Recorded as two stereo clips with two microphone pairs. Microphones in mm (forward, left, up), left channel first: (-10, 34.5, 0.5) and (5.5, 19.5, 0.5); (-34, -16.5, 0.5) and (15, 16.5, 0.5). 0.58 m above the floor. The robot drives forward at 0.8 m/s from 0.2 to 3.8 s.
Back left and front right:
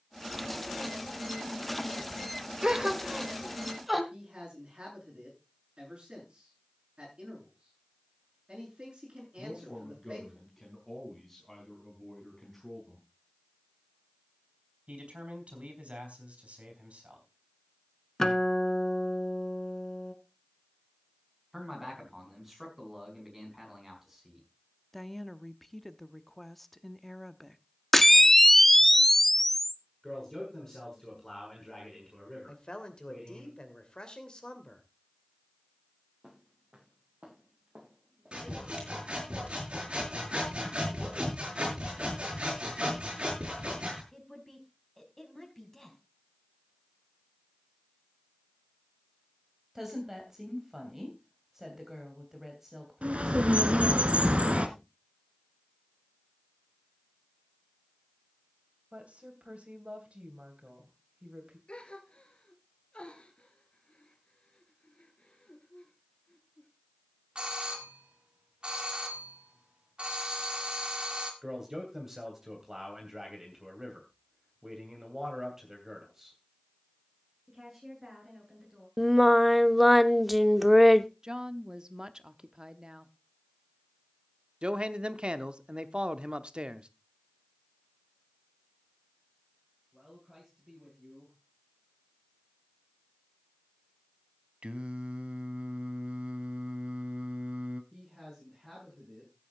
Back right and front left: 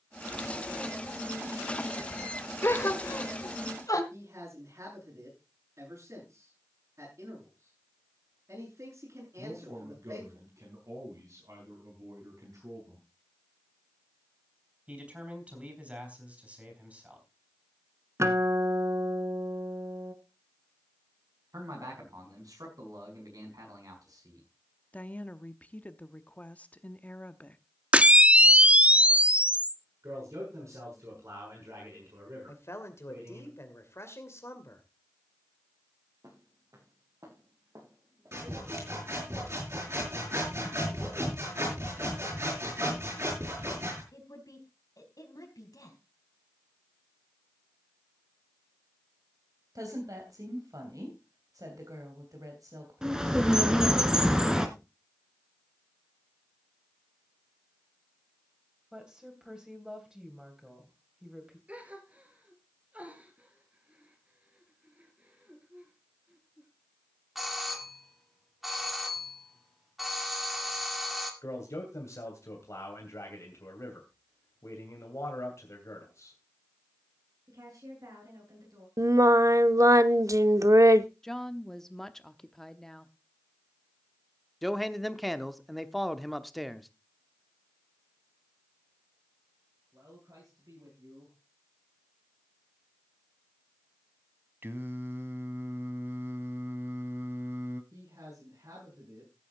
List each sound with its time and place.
2.6 s a gasp: 95° right, 1.5 m; by 4.0 s 125° right, 1.8 m
4.1 s a man speaking: 5° left, 9 m
9.4 s a man speaking: 50° left, 4 m
14.9 s a man speaking: 30° right, 4.5 m
18.2 s a guitar: 70° left, 1.3 m
21.5 s a man speaking: 40° left, 5.5 m
24.9 s a woman speaking: 155° right, 0.8 m
27.9 s a camera shutter: 80° left, 0.5 m
30.0 s a man speaking: 65° left, 6 m
32.5 s a man speaking: straight behind, 2.5 m
36.2 s footsteps: 15° left, 6.5 m; by 39.3 s 5° right, 9 m
38.3 s sawing: 5° right, 6.5 m
44.1 s a woman speaking: 150° right, 4 m
49.8 s a woman speaking: 30° left, 3 m
53.0 s a bird: 45° right, 1.5 m
58.9 s a woman speaking: 40° right, 3 m
61.7 s a gasp: 100° left, 2.5 m
67.3 s a doorbell: 50° right, 2 m
71.4 s a man speaking: 110° right, 3 m
77.5 s a woman speaking: 35° left, 8.5 m
79.0 s singing: 45° left, 0.6 m
81.2 s a woman speaking: 65° right, 0.9 m
84.6 s a man speaking: 55° right, 0.9 m
89.9 s a man speaking: 30° left, 9 m
94.6 s singing: 20° right, 1.0 m
97.9 s a man speaking: 35° left, 7 m